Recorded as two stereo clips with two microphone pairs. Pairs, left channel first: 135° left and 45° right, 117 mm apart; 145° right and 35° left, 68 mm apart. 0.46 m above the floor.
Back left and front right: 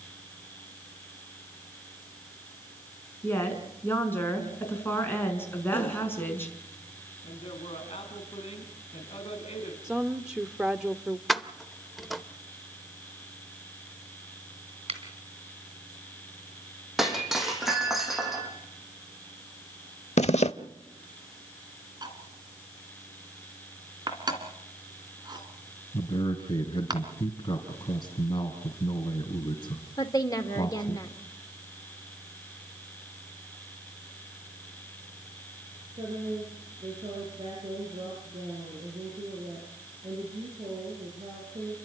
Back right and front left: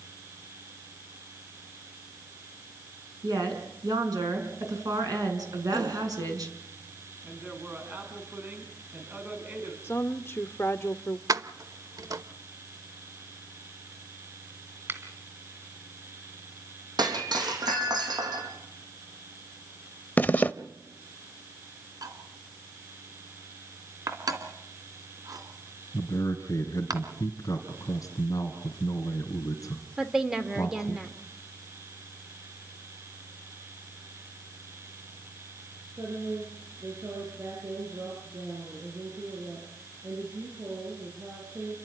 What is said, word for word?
Yet, yonder, at the far end of that passage, and there were apple pudding and others ate it, some too fragile for A barricade had been heaped up across the mouth of Novaya Ulica. But they never Crossing. again met. Suddenly, they saw its back end drop down into a wreck, and the deep hole was now safe.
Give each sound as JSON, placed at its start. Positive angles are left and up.
{"t": 3.2, "sound": "a woman speaking", "azimuth_deg": 60, "distance_m": 6.0}
{"t": 5.7, "sound": "a gasp", "azimuth_deg": 60, "distance_m": 5.0}
{"t": 7.2, "sound": "a man speaking", "azimuth_deg": 105, "distance_m": 5.0}
{"t": 9.8, "sound": "a woman speaking", "azimuth_deg": -120, "distance_m": 0.8}
{"t": 11.3, "sound": "keys jangling", "azimuth_deg": 45, "distance_m": 0.9}
{"t": 14.9, "sound": "a finger snap", "azimuth_deg": -15, "distance_m": 3.5}
{"t": 17.0, "sound": "breaking glass", "azimuth_deg": 40, "distance_m": 4.5}
{"t": 20.2, "sound": "a zipper", "azimuth_deg": 155, "distance_m": 0.8}
{"t": 22.0, "sound": "cutlery clinking", "azimuth_deg": 10, "distance_m": 3.0}
{"t": 25.9, "sound": "a man speaking", "azimuth_deg": -175, "distance_m": 3.0}
{"t": 30.0, "sound": "a woman speaking", "azimuth_deg": 110, "distance_m": 1.5}
{"t": 36.0, "sound": "a woman speaking", "azimuth_deg": -10, "distance_m": 7.5}